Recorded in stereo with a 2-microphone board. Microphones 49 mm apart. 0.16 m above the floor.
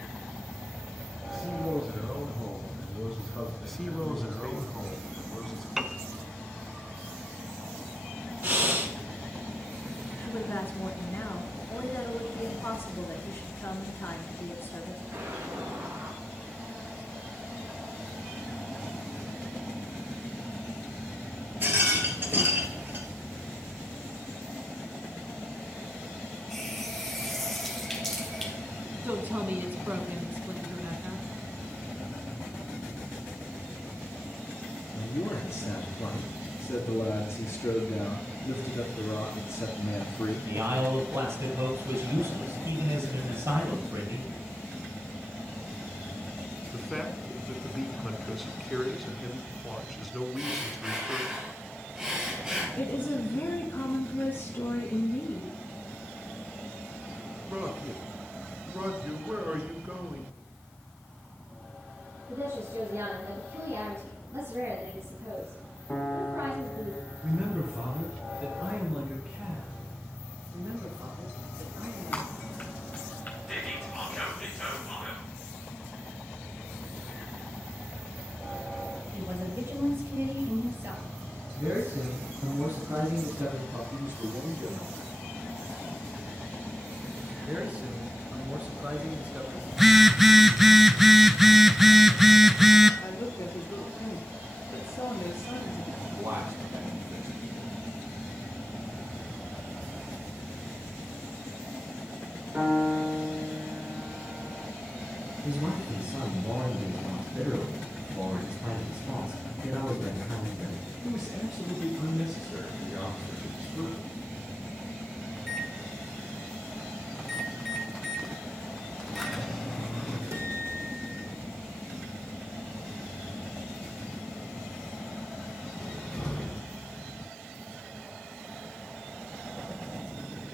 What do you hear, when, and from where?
1.3 s a man speaking: 5° right (ahead or behind), 1.9 m
3.6 s a man speaking: 5° left (ahead or behind), 1.3 m
5.8 s a piano: 5° right (ahead or behind), 0.7 m
8.4 s breathing: 45° right (ahead or behind), 1.3 m
10.2 s a woman speaking: 50° left (ahead or behind), 1.9 m
15.1 s an explosion: 80° right, 3 m
21.6 s a rattle: 45° right (ahead or behind), 1.5 m
26.5 s a running tap: 5° left (ahead or behind), 2.5 m
29.0 s a woman speaking: 40° right (ahead or behind), 1.4 m
34.9 s a man speaking: 65° left (ahead or behind), 2 m
40.5 s a man speaking: 65° right (ahead or behind), 4 m
46.7 s a man speaking: centre (ahead or behind), 1.4 m
50.4 s breathing: 15° right (ahead or behind), 4 m
52.8 s a woman speaking: 40° left (ahead or behind), 1.3 m
57.5 s a man speaking: 35° right (ahead or behind), 2.0 m
62.3 s a woman speaking: 70° right (ahead or behind), 6 m
65.9 s a piano: 20° left (ahead or behind), 3.5 m
67.2 s a man speaking: 30° right (ahead or behind), 3 m
70.5 s a man speaking: 75° right (ahead or behind), 6.5 m
72.1 s typing on a keyboard: 35° left (ahead or behind), 4.5 m
73.5 s whispering: centre (ahead or behind), 4 m
79.1 s a woman speaking: 65° right (ahead or behind), 4 m
81.6 s a man speaking: 65° right (ahead or behind), 3.5 m
83.9 s a man speaking: 50° right (ahead or behind), 6 m
87.4 s a man speaking: 30° right (ahead or behind), 2 m
89.7 s a phone buzzing: 5° right (ahead or behind), 0.7 m
93.0 s a woman speaking: 65° left (ahead or behind), 2.5 m
96.1 s a man speaking: 65° right (ahead or behind), 4 m
102.5 s a piano: 35° right (ahead or behind), 4.5 m
105.4 s a man speaking: 25° right (ahead or behind), 3 m
111.0 s a man speaking: 5° right (ahead or behind), 2.5 m
115.3 s a microwave: centre (ahead or behind), 1.4 m
120.3 s a guitar: 70° right (ahead or behind), 2.5 m
125.8 s a cupboard door: 25° left (ahead or behind), 1.7 m